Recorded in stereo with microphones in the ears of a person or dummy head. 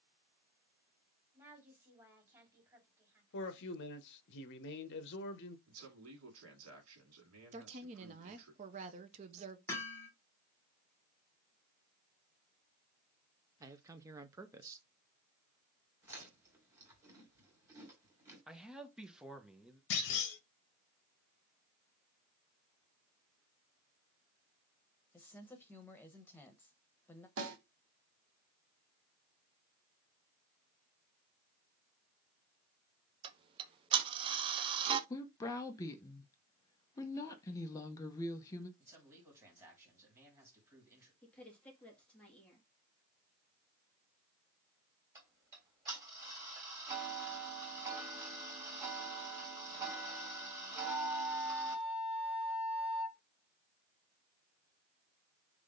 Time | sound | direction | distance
1.3 | a woman speaking | 10° right (ahead or behind) | 2.5 m
3.3 | a man speaking | 65° left (ahead or behind) | 0.9 m
5.7 | a man speaking | 85° right | 2 m
7.5 | a woman speaking | 35° right (ahead or behind) | 0.6 m
9.7 | hammering | 20° left (ahead or behind) | 1.4 m
13.6 | a man speaking | 10° right (ahead or behind) | 0.6 m
16.0 | chewing | 10° right (ahead or behind) | 3 m
18.5 | a man speaking | 5° left (ahead or behind) | 0.8 m
19.9 | a clunk | 60° left (ahead or behind) | 0.7 m
25.1 | a woman speaking | 5° left (ahead or behind) | 0.8 m
27.4 | a snare drum | 65° right (ahead or behind) | 2 m
33.2 | ticking | 25° right (ahead or behind) | 0.5 m
35.1 | a woman speaking | 25° left (ahead or behind) | 0.6 m
38.8 | a man speaking | 10° right (ahead or behind) | 3 m
41.2 | a woman speaking | 15° left (ahead or behind) | 1.6 m
45.1 | ticking | 10° right (ahead or behind) | 2.5 m
50.8 | a flute | 5° left (ahead or behind) | 2.0 m